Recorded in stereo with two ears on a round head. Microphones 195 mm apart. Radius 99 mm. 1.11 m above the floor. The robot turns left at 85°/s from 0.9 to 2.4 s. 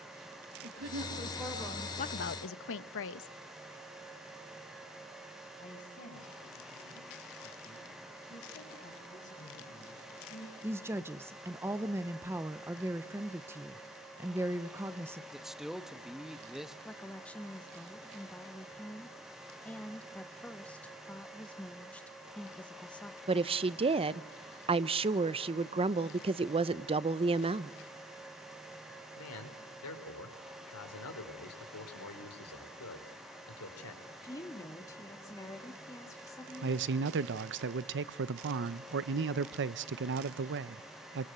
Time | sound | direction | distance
0.6 | a woman speaking | 130° right | 5 m
2.0 | a woman speaking | 145° left | 1.0 m
5.6 | a woman speaking | 35° left (ahead or behind) | 8.5 m
10.6 | a woman speaking | 10° right (ahead or behind) | 0.7 m
15.3 | a man speaking | centre (ahead or behind) | 1.1 m
16.9 | a woman speaking | 5° left (ahead or behind) | 0.8 m
23.3 | a woman speaking | 25° right (ahead or behind) | 0.7 m
29.2 | a man speaking | 75° left (ahead or behind) | 4 m
34.2 | a woman speaking | 15° left (ahead or behind) | 2.5 m
36.6 | a man speaking | 60° right (ahead or behind) | 0.7 m